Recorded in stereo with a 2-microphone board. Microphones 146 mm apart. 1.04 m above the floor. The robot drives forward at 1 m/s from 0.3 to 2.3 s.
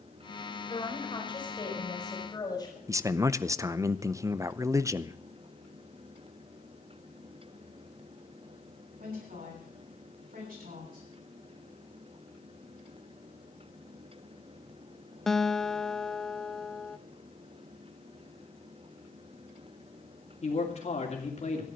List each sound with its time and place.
0.7 s a woman speaking: 35° left (ahead or behind), 4 m; by 2.8 s 25° left (ahead or behind), 5.5 m
2.9 s a man speaking: 20° right (ahead or behind), 0.6 m
9.0 s a woman speaking: 80° right, 10 m
15.3 s a guitar: centre (ahead or behind), 0.5 m
20.4 s a man speaking: 50° left (ahead or behind), 2.5 m